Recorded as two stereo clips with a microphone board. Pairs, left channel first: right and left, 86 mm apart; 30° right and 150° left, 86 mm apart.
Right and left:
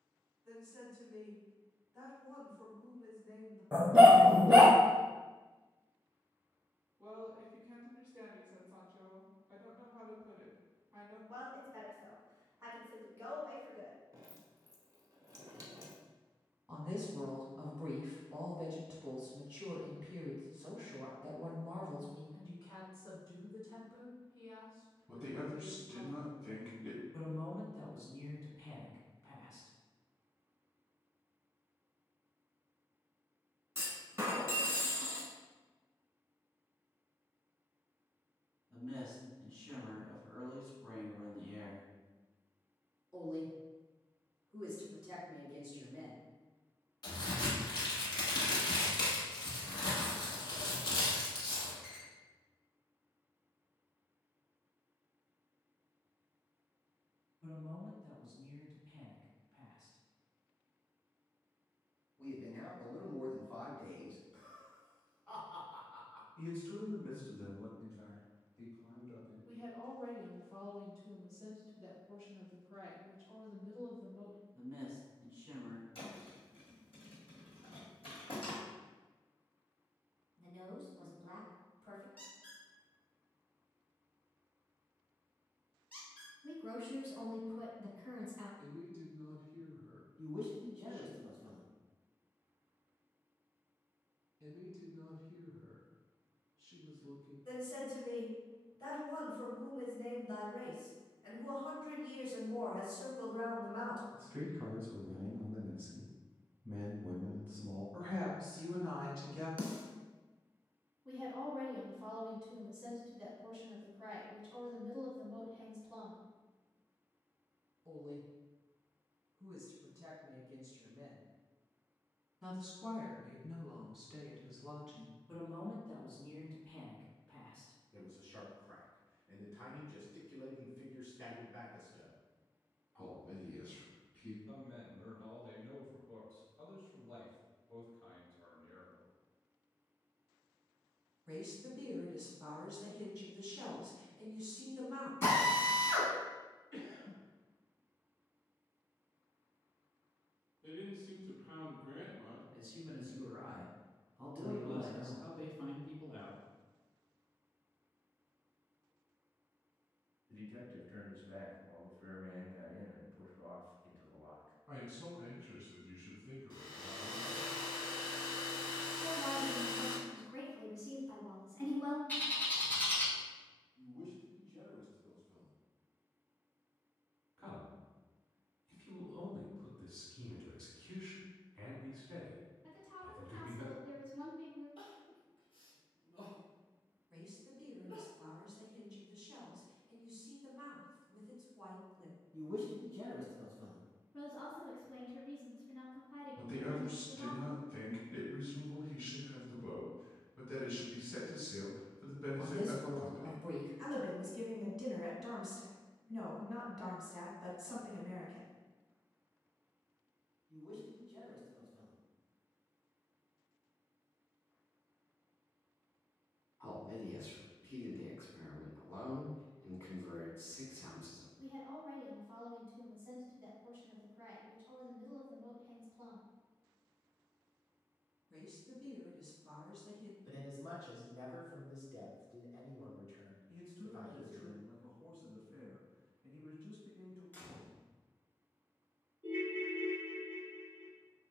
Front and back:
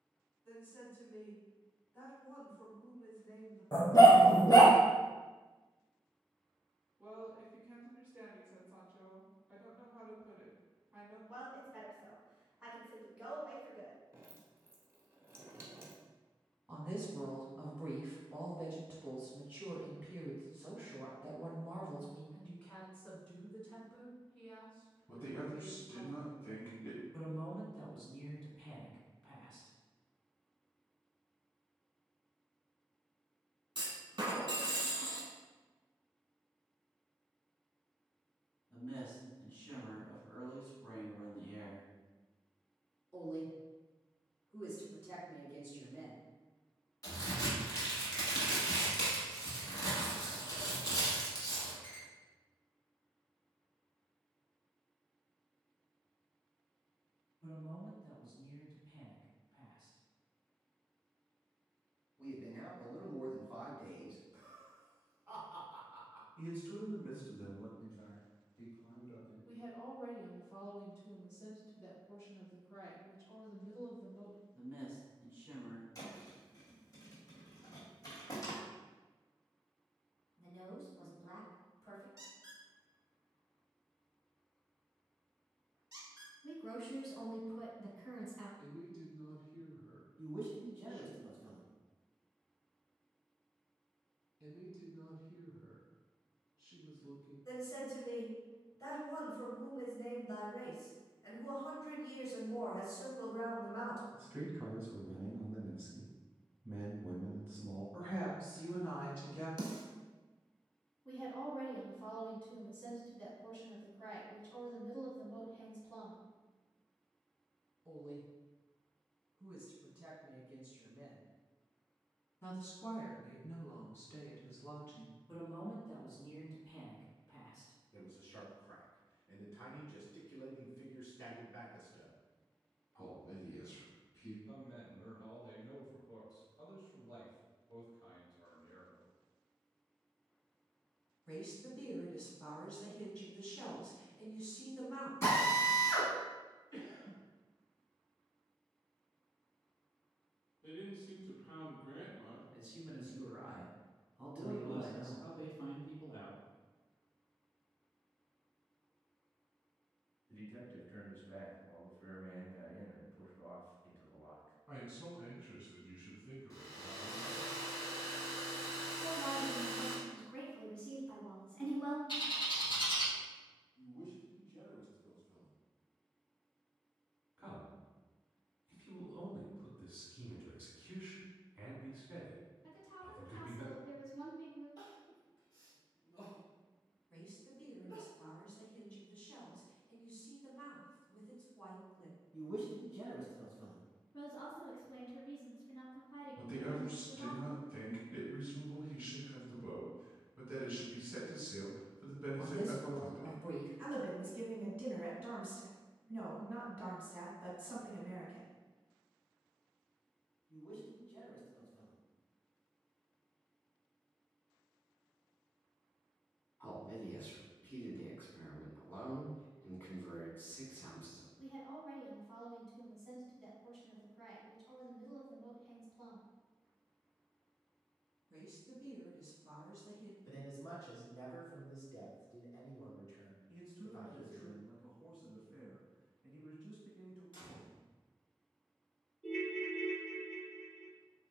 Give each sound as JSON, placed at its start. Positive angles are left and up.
{"t": 0.5, "sound": "a woman speaking", "azimuth_deg": -15, "distance_m": 1.0}
{"t": 3.7, "sound": "a dog barking", "azimuth_deg": 15, "distance_m": 0.7}
{"t": 7.0, "sound": "a woman speaking", "azimuth_deg": 130, "distance_m": 1.3}
{"t": 11.3, "sound": "a woman speaking", "azimuth_deg": 85, "distance_m": 1.2}
{"t": 14.1, "sound": "dripping", "azimuth_deg": 110, "distance_m": 0.6}
{"t": 16.7, "sound": "a woman speaking", "azimuth_deg": 125, "distance_m": 1.5}
{"t": 22.3, "sound": "a woman speaking", "azimuth_deg": -105, "distance_m": 1.4}
{"t": 25.1, "sound": "a man speaking", "azimuth_deg": 10, "distance_m": 1.2}
{"t": 27.1, "sound": "a man speaking", "azimuth_deg": -110, "distance_m": 1.3}
{"t": 33.8, "sound": "a clunk", "azimuth_deg": 145, "distance_m": 0.7}
{"t": 38.7, "sound": "a man speaking", "azimuth_deg": -25, "distance_m": 1.7}
{"t": 43.1, "sound": "a woman speaking", "azimuth_deg": -75, "distance_m": 1.9}
{"t": 47.0, "sound": "a crack", "azimuth_deg": -65, "distance_m": 1.0}
{"t": 51.8, "sound": "a clink", "azimuth_deg": 15, "distance_m": 0.7}
{"t": 57.4, "sound": "a man speaking", "azimuth_deg": -55, "distance_m": 1.9}
{"t": 62.2, "sound": "a man speaking", "azimuth_deg": -150, "distance_m": 1.2}
{"t": 64.3, "sound": "laughter", "azimuth_deg": -160, "distance_m": 1.2}
{"t": 66.4, "sound": "a man speaking", "azimuth_deg": -150, "distance_m": 1.3}
{"t": 67.8, "sound": "a man speaking", "azimuth_deg": -45, "distance_m": 1.7}
{"t": 69.5, "sound": "a woman speaking", "azimuth_deg": -70, "distance_m": 1.5}
{"t": 74.5, "sound": "a man speaking", "azimuth_deg": 120, "distance_m": 1.1}
{"t": 76.0, "sound": "a thud", "azimuth_deg": -80, "distance_m": 1.5}
{"t": 80.4, "sound": "a woman speaking", "azimuth_deg": -70, "distance_m": 2.0}
{"t": 82.2, "sound": "a squeak", "azimuth_deg": -160, "distance_m": 0.9}
{"t": 86.4, "sound": "a woman speaking", "azimuth_deg": 50, "distance_m": 1.4}
{"t": 88.6, "sound": "a woman speaking", "azimuth_deg": -105, "distance_m": 1.3}
{"t": 90.2, "sound": "a man speaking", "azimuth_deg": 155, "distance_m": 1.1}
{"t": 94.4, "sound": "a woman speaking", "azimuth_deg": 95, "distance_m": 1.3}
{"t": 97.5, "sound": "a woman speaking", "azimuth_deg": -75, "distance_m": 2.0}
{"t": 104.1, "sound": "a man speaking", "azimuth_deg": 125, "distance_m": 1.1}
{"t": 107.9, "sound": "a woman speaking", "azimuth_deg": -10, "distance_m": 1.7}
{"t": 109.6, "sound": "a snare drum", "azimuth_deg": 160, "distance_m": 0.7}
{"t": 111.0, "sound": "a woman speaking", "azimuth_deg": 20, "distance_m": 1.2}
{"t": 117.8, "sound": "a woman speaking", "azimuth_deg": 90, "distance_m": 1.3}
{"t": 122.4, "sound": "a woman speaking", "azimuth_deg": 10, "distance_m": 1.2}
{"t": 125.3, "sound": "a man speaking", "azimuth_deg": -20, "distance_m": 1.4}
{"t": 127.9, "sound": "a man speaking", "azimuth_deg": -65, "distance_m": 1.8}
{"t": 132.9, "sound": "a man speaking", "azimuth_deg": -35, "distance_m": 1.3}
{"t": 134.5, "sound": "a man speaking", "azimuth_deg": -35, "distance_m": 1.8}
{"t": 141.3, "sound": "a woman speaking", "azimuth_deg": 30, "distance_m": 1.0}
{"t": 145.2, "sound": "a drill", "azimuth_deg": -55, "distance_m": 1.0}
{"t": 146.7, "sound": "a cough", "azimuth_deg": -45, "distance_m": 1.9}
{"t": 150.6, "sound": "a man speaking", "azimuth_deg": -30, "distance_m": 1.3}
{"t": 152.5, "sound": "a man speaking", "azimuth_deg": 110, "distance_m": 1.0}
{"t": 154.3, "sound": "a man speaking", "azimuth_deg": -20, "distance_m": 1.7}
{"t": 160.3, "sound": "a man speaking", "azimuth_deg": -60, "distance_m": 1.3}
{"t": 164.7, "sound": "a man speaking", "azimuth_deg": 95, "distance_m": 1.8}
{"t": 166.5, "sound": "a hair dryer", "azimuth_deg": -75, "distance_m": 0.9}
{"t": 169.0, "sound": "a woman speaking", "azimuth_deg": -100, "distance_m": 1.3}
{"t": 172.1, "sound": "a bird", "azimuth_deg": -20, "distance_m": 0.7}
{"t": 173.8, "sound": "a man speaking", "azimuth_deg": -15, "distance_m": 1.4}
{"t": 177.4, "sound": "a man speaking", "azimuth_deg": -165, "distance_m": 1.6}
{"t": 182.6, "sound": "a woman speaking", "azimuth_deg": -25, "distance_m": 1.7}
{"t": 184.8, "sound": "crying", "azimuth_deg": -70, "distance_m": 1.1}
{"t": 187.1, "sound": "a woman speaking", "azimuth_deg": 20, "distance_m": 1.0}
{"t": 192.3, "sound": "a man speaking", "azimuth_deg": 85, "distance_m": 1.6}
{"t": 194.1, "sound": "a woman speaking", "azimuth_deg": -15, "distance_m": 1.7}
{"t": 196.4, "sound": "a man speaking", "azimuth_deg": -150, "distance_m": 1.5}
{"t": 202.4, "sound": "a woman speaking", "azimuth_deg": 0, "distance_m": 1.2}
{"t": 203.8, "sound": "a woman speaking", "azimuth_deg": 165, "distance_m": 1.0}
{"t": 210.5, "sound": "a man speaking", "azimuth_deg": 20, "distance_m": 1.0}
{"t": 216.6, "sound": "a man speaking", "azimuth_deg": -70, "distance_m": 1.1}
{"t": 221.4, "sound": "a woman speaking", "azimuth_deg": 55, "distance_m": 1.1}
{"t": 228.3, "sound": "a woman speaking", "azimuth_deg": -165, "distance_m": 1.8}
{"t": 230.2, "sound": "a man speaking", "azimuth_deg": -60, "distance_m": 1.8}
{"t": 233.5, "sound": "a man speaking", "azimuth_deg": -135, "distance_m": 1.9}
{"t": 237.3, "sound": "a gunshot", "azimuth_deg": -20, "distance_m": 0.6}
{"t": 239.2, "sound": "a ringtone", "azimuth_deg": 55, "distance_m": 0.5}